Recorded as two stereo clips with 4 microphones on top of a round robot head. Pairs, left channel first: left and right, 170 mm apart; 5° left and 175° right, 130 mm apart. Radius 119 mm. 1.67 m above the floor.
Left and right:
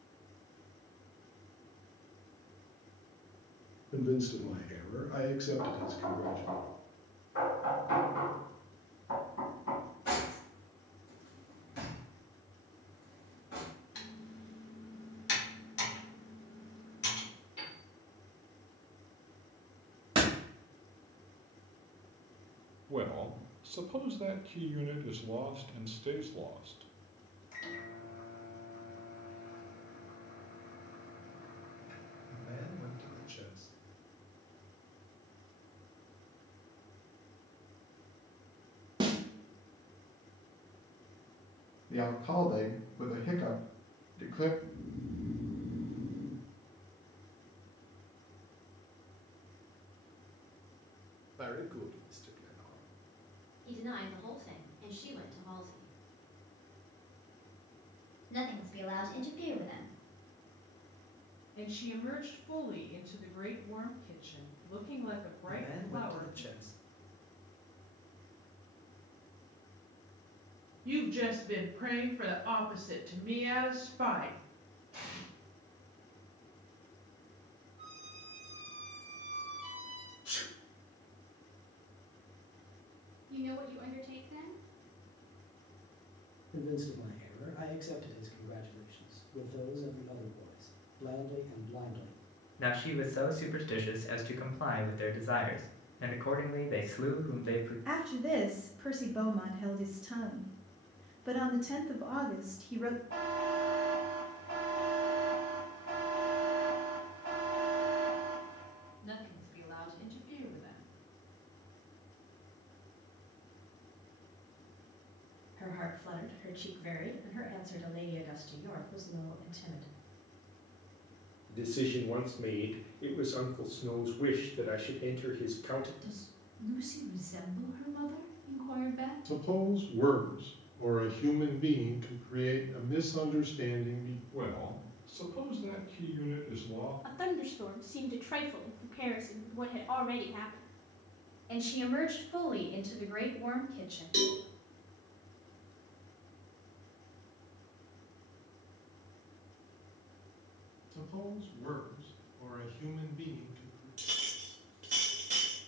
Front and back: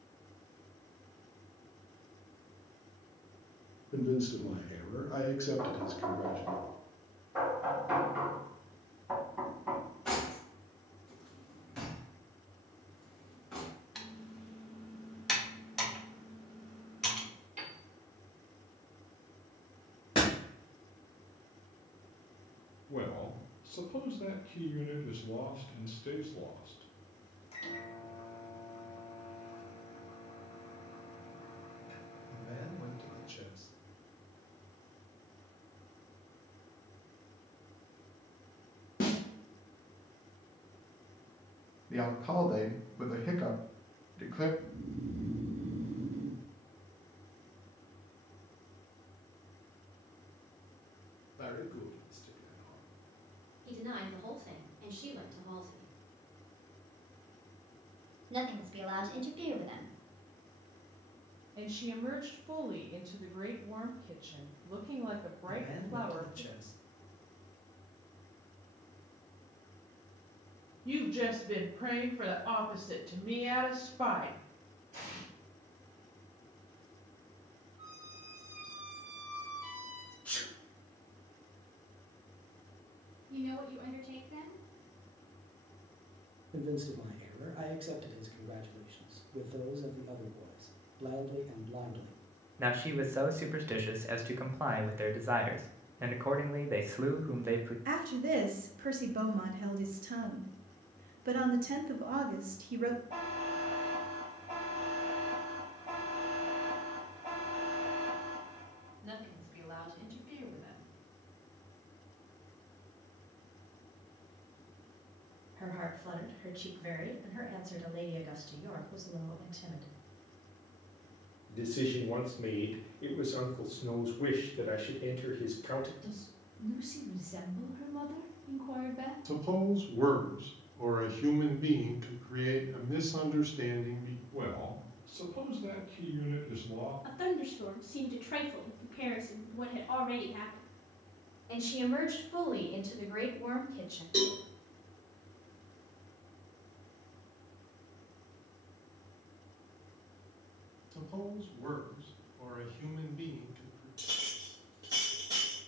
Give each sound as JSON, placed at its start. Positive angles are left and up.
{"t": 3.9, "sound": "a man speaking", "azimuth_deg": 35, "distance_m": 1.3}
{"t": 5.6, "sound": "knocking", "azimuth_deg": 105, "distance_m": 1.5}
{"t": 10.1, "sound": "cutlery clinking", "azimuth_deg": 90, "distance_m": 1.5}
{"t": 13.9, "sound": "typing on a keyboard", "azimuth_deg": 95, "distance_m": 1.1}
{"t": 17.6, "sound": "a piano", "azimuth_deg": 155, "distance_m": 1.6}
{"t": 20.1, "sound": "a door slam", "azimuth_deg": -45, "distance_m": 1.0}
{"t": 22.9, "sound": "a man speaking", "azimuth_deg": -30, "distance_m": 0.7}
{"t": 27.5, "sound": "a microwave", "azimuth_deg": 50, "distance_m": 1.0}
{"t": 32.3, "sound": "a man speaking", "azimuth_deg": 50, "distance_m": 1.8}
{"t": 39.0, "sound": "a snare drum", "azimuth_deg": -30, "distance_m": 0.6}
{"t": 41.9, "sound": "a man speaking", "azimuth_deg": 90, "distance_m": 0.5}
{"t": 44.6, "sound": "snoring", "azimuth_deg": 150, "distance_m": 0.6}
{"t": 51.4, "sound": "a man speaking", "azimuth_deg": -5, "distance_m": 0.7}
{"t": 53.6, "sound": "a woman speaking", "azimuth_deg": 180, "distance_m": 1.6}
{"t": 58.3, "sound": "a woman speaking", "azimuth_deg": 140, "distance_m": 1.0}
{"t": 61.6, "sound": "a woman speaking", "azimuth_deg": 125, "distance_m": 0.6}
{"t": 65.5, "sound": "a man speaking", "azimuth_deg": 15, "distance_m": 0.8}
{"t": 70.8, "sound": "a woman speaking", "azimuth_deg": -110, "distance_m": 0.6}
{"t": 74.9, "sound": "an explosion", "azimuth_deg": -175, "distance_m": 2.0}
{"t": 77.8, "sound": "a squeak", "azimuth_deg": -105, "distance_m": 0.7}
{"t": 80.2, "sound": "a sneeze", "azimuth_deg": 85, "distance_m": 1.5}
{"t": 83.3, "sound": "a woman speaking", "azimuth_deg": -130, "distance_m": 0.7}
{"t": 86.5, "sound": "a man speaking", "azimuth_deg": 140, "distance_m": 1.0}
{"t": 92.6, "sound": "a man speaking", "azimuth_deg": 115, "distance_m": 0.8}
{"t": 97.8, "sound": "a woman speaking", "azimuth_deg": -175, "distance_m": 0.6}
{"t": 103.1, "sound": "a buzzer", "azimuth_deg": -115, "distance_m": 0.7}
{"t": 109.0, "sound": "a woman speaking", "azimuth_deg": 115, "distance_m": 2.0}
{"t": 115.6, "sound": "a woman speaking", "azimuth_deg": 120, "distance_m": 2.0}
{"t": 121.5, "sound": "a man speaking", "azimuth_deg": 30, "distance_m": 1.7}
{"t": 126.0, "sound": "a woman speaking", "azimuth_deg": -100, "distance_m": 1.0}
{"t": 129.2, "sound": "a man speaking", "azimuth_deg": 120, "distance_m": 1.3}
{"t": 134.3, "sound": "a man speaking", "azimuth_deg": 175, "distance_m": 1.9}
{"t": 137.0, "sound": "a woman speaking", "azimuth_deg": 20, "distance_m": 0.7}
{"t": 141.5, "sound": "a woman speaking", "azimuth_deg": 75, "distance_m": 1.7}
{"t": 144.1, "sound": "a cowbell", "azimuth_deg": -105, "distance_m": 1.4}
{"t": 150.9, "sound": "a man speaking", "azimuth_deg": 90, "distance_m": 2.0}
{"t": 154.0, "sound": "a clink", "azimuth_deg": -115, "distance_m": 0.6}